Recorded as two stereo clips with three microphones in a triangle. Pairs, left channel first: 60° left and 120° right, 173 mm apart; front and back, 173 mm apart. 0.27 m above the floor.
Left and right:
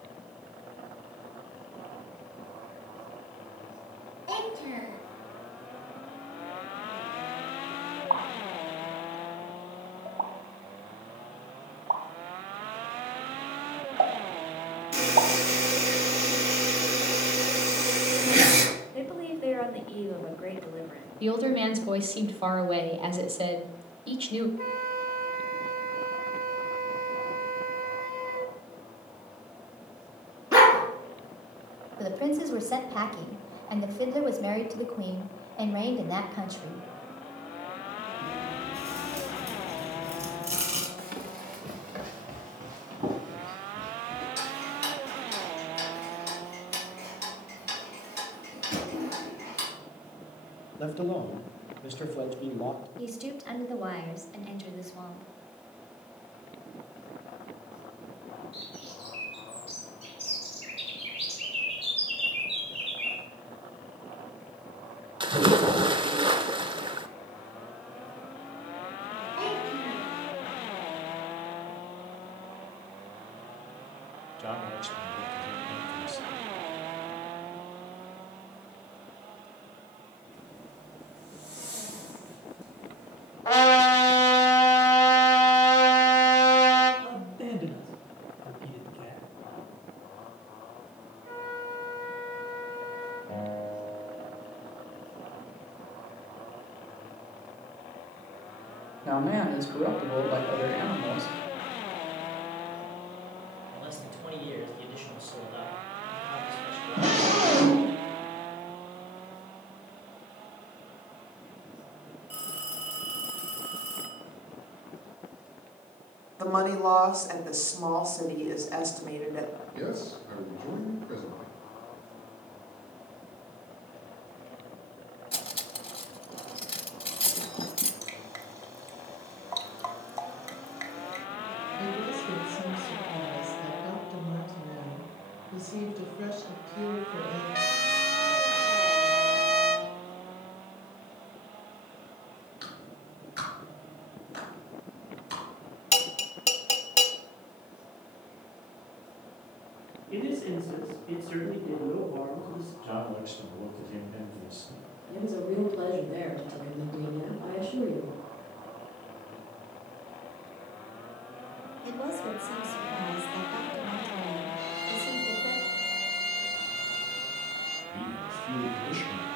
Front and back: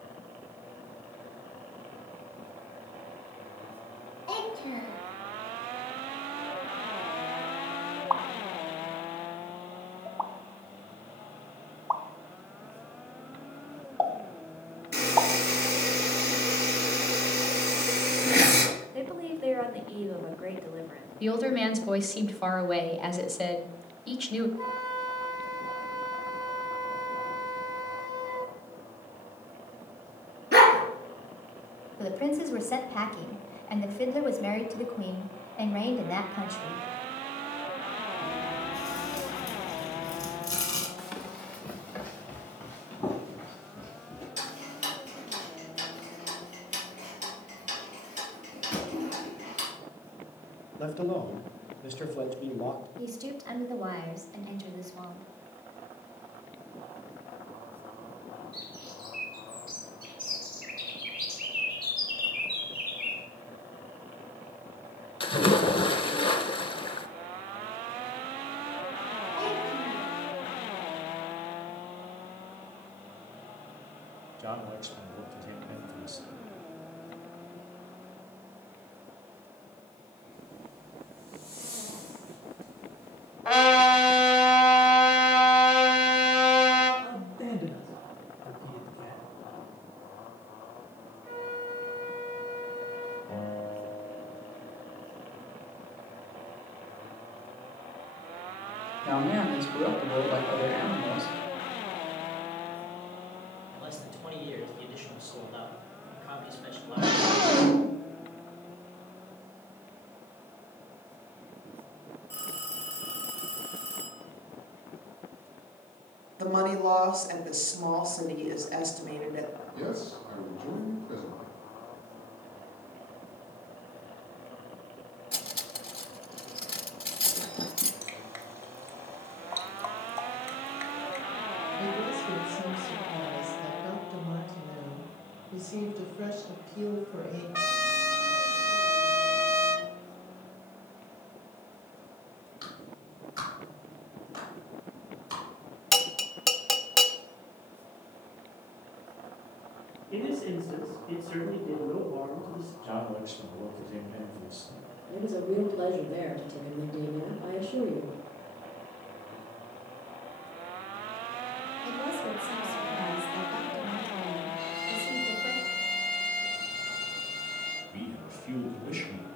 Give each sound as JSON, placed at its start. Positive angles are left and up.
{"t": 4.3, "sound": "a child speaking", "azimuth_deg": -60, "distance_m": 1.7}
{"t": 8.1, "sound": "a pop", "azimuth_deg": -100, "distance_m": 0.7}
{"t": 14.9, "sound": "a buzzer", "azimuth_deg": -175, "distance_m": 5.0}
{"t": 18.9, "sound": "a woman speaking", "azimuth_deg": 120, "distance_m": 1.1}
{"t": 21.2, "sound": "a woman speaking", "azimuth_deg": -90, "distance_m": 1.1}
{"t": 24.6, "sound": "a flute", "azimuth_deg": -120, "distance_m": 0.9}
{"t": 30.5, "sound": "a dog barking", "azimuth_deg": 170, "distance_m": 2.5}
{"t": 32.0, "sound": "a woman speaking", "azimuth_deg": -65, "distance_m": 1.1}
{"t": 38.2, "sound": "chewing", "azimuth_deg": -70, "distance_m": 1.6}
{"t": 41.0, "sound": "running footsteps", "azimuth_deg": -90, "distance_m": 0.8}
{"t": 44.4, "sound": "ticking", "azimuth_deg": -135, "distance_m": 4.0}
{"t": 48.7, "sound": "a pop", "azimuth_deg": -80, "distance_m": 2.5}
{"t": 50.8, "sound": "a man speaking", "azimuth_deg": 25, "distance_m": 1.0}
{"t": 53.0, "sound": "a woman speaking", "azimuth_deg": 160, "distance_m": 1.1}
{"t": 58.5, "sound": "a bird", "azimuth_deg": -170, "distance_m": 2.5}
{"t": 65.2, "sound": "a splash", "azimuth_deg": -55, "distance_m": 0.6}
{"t": 69.4, "sound": "a child speaking", "azimuth_deg": -115, "distance_m": 2.0}
{"t": 74.4, "sound": "a man speaking", "azimuth_deg": 155, "distance_m": 1.0}
{"t": 80.3, "sound": "a zipper", "azimuth_deg": -125, "distance_m": 4.5}
{"t": 83.5, "sound": "a trumpet", "azimuth_deg": 100, "distance_m": 1.6}
{"t": 87.0, "sound": "a man speaking", "azimuth_deg": -70, "distance_m": 3.5}
{"t": 91.2, "sound": "a flute", "azimuth_deg": -90, "distance_m": 3.5}
{"t": 93.3, "sound": "a guitar", "azimuth_deg": 25, "distance_m": 1.6}
{"t": 99.0, "sound": "a man speaking", "azimuth_deg": -100, "distance_m": 1.6}
{"t": 103.7, "sound": "a man speaking", "azimuth_deg": -100, "distance_m": 3.0}
{"t": 107.0, "sound": "a scream", "azimuth_deg": -135, "distance_m": 1.4}
{"t": 112.3, "sound": "a phone ringing", "azimuth_deg": -175, "distance_m": 3.5}
{"t": 116.4, "sound": "a woman speaking", "azimuth_deg": 165, "distance_m": 1.6}
{"t": 119.7, "sound": "a man speaking", "azimuth_deg": -130, "distance_m": 3.5}
{"t": 125.3, "sound": "cutlery clinking", "azimuth_deg": 30, "distance_m": 0.7}
{"t": 128.0, "sound": "dripping", "azimuth_deg": -140, "distance_m": 0.7}
{"t": 131.8, "sound": "a woman speaking", "azimuth_deg": -105, "distance_m": 3.5}
{"t": 137.5, "sound": "a trumpet", "azimuth_deg": -105, "distance_m": 0.9}
{"t": 142.6, "sound": "a clap", "azimuth_deg": -115, "distance_m": 4.5}
{"t": 145.9, "sound": "a bell", "azimuth_deg": 90, "distance_m": 0.6}
{"t": 150.1, "sound": "a man speaking", "azimuth_deg": -110, "distance_m": 3.0}
{"t": 152.8, "sound": "a man speaking", "azimuth_deg": -110, "distance_m": 1.7}
{"t": 155.1, "sound": "a woman speaking", "azimuth_deg": -135, "distance_m": 5.0}
{"t": 161.8, "sound": "a woman speaking", "azimuth_deg": -105, "distance_m": 1.6}
{"t": 164.6, "sound": "a violin", "azimuth_deg": 175, "distance_m": 1.8}
{"t": 167.9, "sound": "a man speaking", "azimuth_deg": 180, "distance_m": 2.0}